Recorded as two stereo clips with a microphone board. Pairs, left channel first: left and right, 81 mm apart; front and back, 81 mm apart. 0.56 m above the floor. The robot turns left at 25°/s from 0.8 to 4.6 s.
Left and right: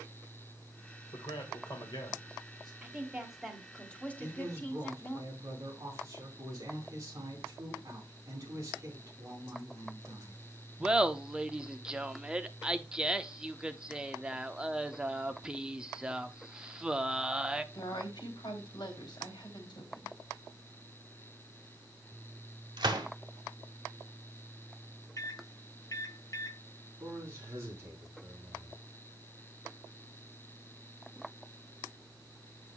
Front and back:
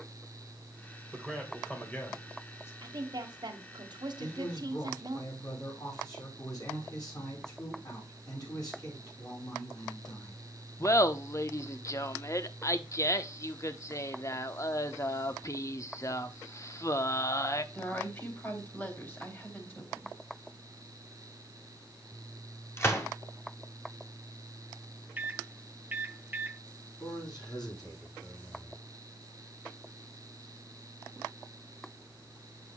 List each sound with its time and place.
1.1 s a man speaking: 95° left, 2.5 m; by 2.7 s 55° left, 2.5 m
2.8 s a woman speaking: 165° right, 1.5 m; by 5.2 s 150° left, 1.5 m
4.2 s a man speaking: 30° right, 4 m; by 10.4 s 40° right, 4 m
10.8 s laughter: 15° right, 0.7 m
17.7 s a woman speaking: 60° left, 3.5 m
22.8 s a gunshot: 60° right, 1.7 m
25.2 s a microwave: 120° left, 0.7 m
27.0 s a man speaking: 35° right, 4.5 m